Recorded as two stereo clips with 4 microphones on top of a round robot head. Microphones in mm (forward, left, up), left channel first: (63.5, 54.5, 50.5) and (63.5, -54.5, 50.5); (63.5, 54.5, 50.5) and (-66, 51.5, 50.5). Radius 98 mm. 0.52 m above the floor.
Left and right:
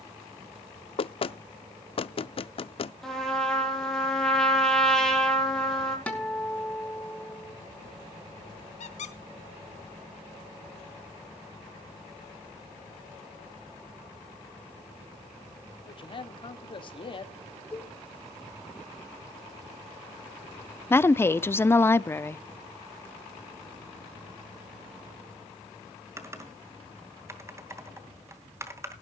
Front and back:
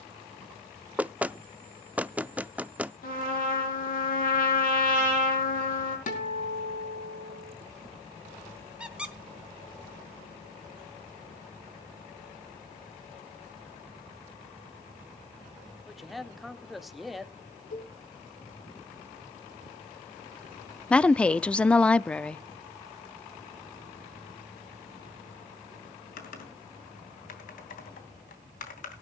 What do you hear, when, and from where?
1.0 s knocking: 105° left, 0.6 m
3.0 s a trumpet: 5° left, 7 m
6.1 s a guitar: 10° left, 4.5 m
8.8 s a squeak: 100° left, 2 m
15.9 s a man speaking: 95° left, 1.9 m
17.7 s a cowbell: 15° left, 6.5 m
20.9 s a woman speaking: 70° left, 0.7 m
26.2 s typing on a keyboard: 25° right, 3 m